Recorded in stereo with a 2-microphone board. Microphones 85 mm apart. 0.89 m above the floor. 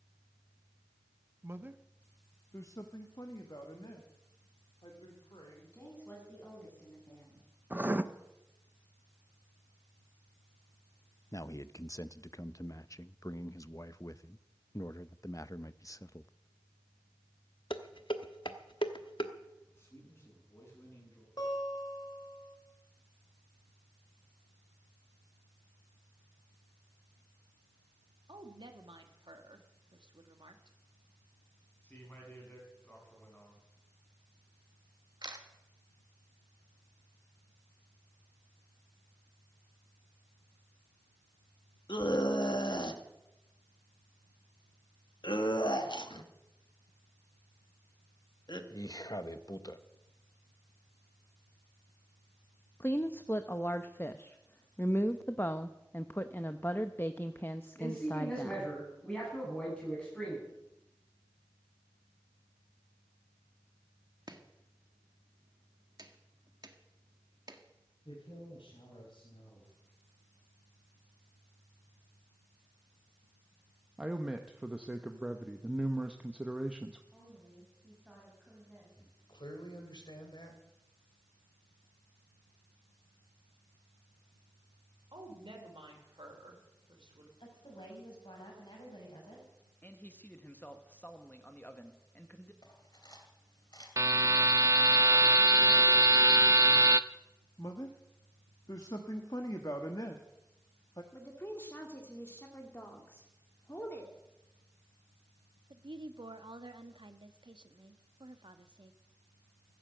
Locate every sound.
1.4 s a man speaking: 35° right (ahead or behind), 0.9 m; by 5.6 s 65° left (ahead or behind), 3.5 m
5.7 s a woman speaking: 20° left (ahead or behind), 7 m
7.7 s writing: 20° right (ahead or behind), 0.8 m
11.3 s a man speaking: 40° left (ahead or behind), 0.5 m
17.7 s dishes clattering: 75° left (ahead or behind), 1.1 m
19.7 s a man speaking: 30° left (ahead or behind), 8 m
21.4 s a guitar: 55° left (ahead or behind), 4.5 m
28.3 s a woman speaking: 70° right (ahead or behind), 1.9 m
31.8 s a man speaking: 20° left (ahead or behind), 7 m
35.2 s a camera shutter: 55° right (ahead or behind), 1.5 m
41.9 s a scream: 60° left (ahead or behind), 1.6 m
48.7 s a man speaking: 50° left (ahead or behind), 1.0 m
52.8 s a woman speaking: 25° left (ahead or behind), 0.6 m
57.8 s a man speaking: 10° left (ahead or behind), 9 m
64.3 s chopping: 55° right (ahead or behind), 1.6 m
68.0 s a man speaking: 85° left, 4.5 m
74.0 s a man speaking: 15° right (ahead or behind), 0.8 m
77.1 s a woman speaking: centre (ahead or behind), 5 m
79.0 s a man speaking: 65° left (ahead or behind), 3.5 m
85.1 s a woman speaking: 70° right (ahead or behind), 4 m
87.4 s a woman speaking: 70° left (ahead or behind), 6.5 m
89.8 s a man speaking: 20° left (ahead or behind), 1.4 m
92.6 s cutlery clinking: 50° left (ahead or behind), 3 m
94.0 s a buzzer: 45° right (ahead or behind), 0.5 m
97.6 s a man speaking: 50° left (ahead or behind), 1.3 m
101.1 s a woman speaking: 30° left (ahead or behind), 1.9 m
105.7 s a woman speaking: 75° right (ahead or behind), 1.1 m